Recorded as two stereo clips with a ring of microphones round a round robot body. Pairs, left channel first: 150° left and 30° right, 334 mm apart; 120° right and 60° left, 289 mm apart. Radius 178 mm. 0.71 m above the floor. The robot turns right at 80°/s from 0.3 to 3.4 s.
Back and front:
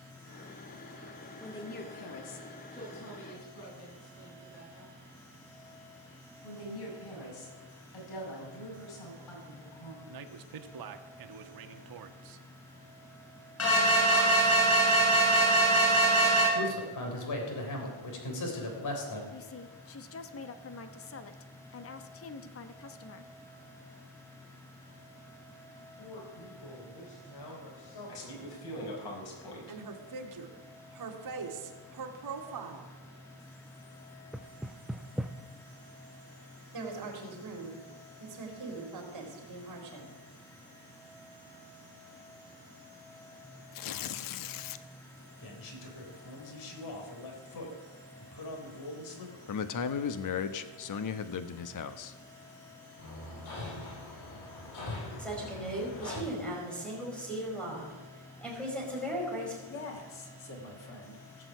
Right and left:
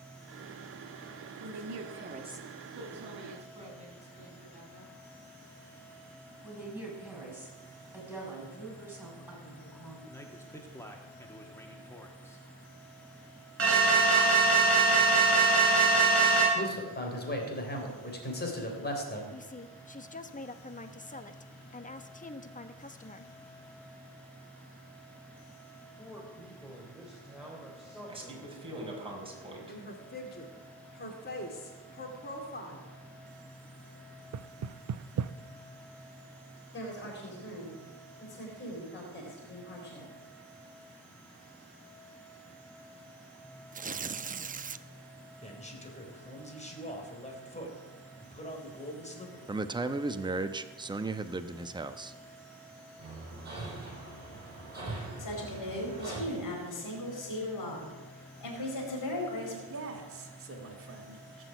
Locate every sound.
1.4 s a woman speaking: 60° left, 1.9 m; by 2.5 s 145° left, 1.9 m
2.7 s a woman speaking: 75° left, 7.5 m; by 5.0 s 130° left, 7.5 m
6.4 s a woman speaking: 145° left, 6.5 m
10.1 s a man speaking: 40° right, 1.2 m
13.6 s an alarm: 105° left, 6 m
16.6 s a man speaking: 175° right, 3.5 m
19.3 s a woman speaking: 175° right, 1.0 m
25.8 s a man speaking: 145° left, 3 m
28.1 s a man speaking: 130° left, 5.5 m
29.7 s a woman speaking: 60° right, 1.8 m
34.3 s knocking: 60° left, 0.5 m
36.7 s a woman speaking: 65° right, 4 m
43.7 s tearing paper: 125° left, 0.7 m
45.4 s a man speaking: 175° left, 3 m
49.5 s a man speaking: 135° left, 0.8 m
53.0 s hammering: 115° left, 8.5 m
55.2 s a woman speaking: 125° right, 5 m
59.7 s a man speaking: 100° left, 3 m